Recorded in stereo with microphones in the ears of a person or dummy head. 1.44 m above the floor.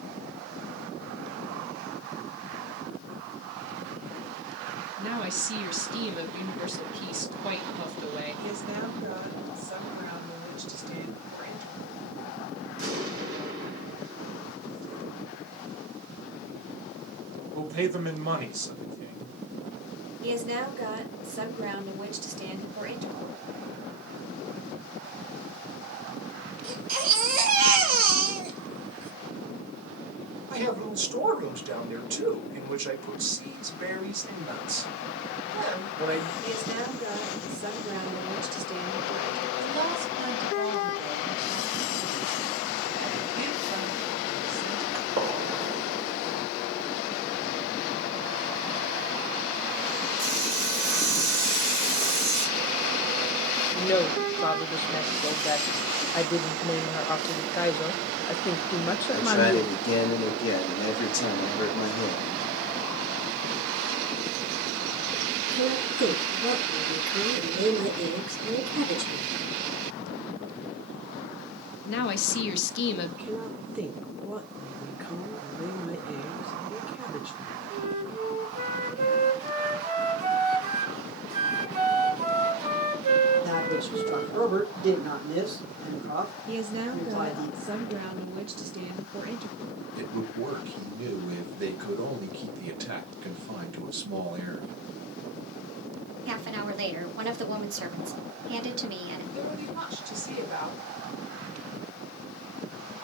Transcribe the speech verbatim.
Now I see your scheme of universal peace quite puffed away. He has now got some ground on which to stand for entry. We'll pay them in money, said the king. He has now got some ground on which to stand for interval. I have little storerooms down there, too, in which I put seeds, berries, and nuts. And when I... He has now got some ground on which to stand for interval. The last point of all No, Father Geschmack that I didn't name her after the Kaiser. I think too much of my... I tried it again and again, and every time I hurt my head. Well, think, what will you call and lay my eggs in a cabbage leaf? Now I see your scheme of... Cannot think, what will you call and lay my eggs in a cabbage leaf? Which struck Herbert, did not miss, Pencroft. He has now got some ground on which to stand for interval. It would work, he knew, if they could only keep the attack confined to a small area. Half an hour later, one of the woman servants handed to me an... There will be much to see about.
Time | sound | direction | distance
5.0 | a woman speaking | 60° right (ahead or behind) | 1.9 m
8.4 | a woman speaking | 65° right (ahead or behind) | 2 m
12.8 | an explosion | 70° right (ahead or behind) | 2.5 m
17.5 | a man speaking | 70° right (ahead or behind) | 1.3 m
20.2 | a woman speaking | 65° right (ahead or behind) | 1.9 m
26.6 | a baby crying | 45° right (ahead or behind) | 1.5 m
30.5 | a man speaking | 70° right (ahead or behind) | 1.9 m
36.4 | a woman speaking | 75° right (ahead or behind) | 3 m
39.6 | a woman speaking | 55° right (ahead or behind) | 1.7 m
44.9 | a gunshot | 45° right (ahead or behind) | 0.6 m
50.2 | sawing | 70° right (ahead or behind) | 1.1 m
53.8 | a woman speaking | 20° left (ahead or behind) | 0.5 m
59.1 | a man speaking | 75° left (ahead or behind) | 1.1 m
65.5 | a woman speaking | 70° right (ahead or behind) | 3.5 m
71.8 | a woman speaking | 70° left (ahead or behind) | 0.6 m
73.2 | a woman speaking | 15° right (ahead or behind) | 0.6 m
77.7 | a flute | 45° right (ahead or behind) | 1.3 m
83.4 | a man speaking | 75° right (ahead or behind) | 3 m
86.5 | a woman speaking | 30° right (ahead or behind) | 0.5 m
90.0 | a man speaking | 80° right | 1.4 m
96.3 | a woman speaking | 65° right (ahead or behind) | 1.1 m
99.3 | a woman speaking | 85° right | 2 m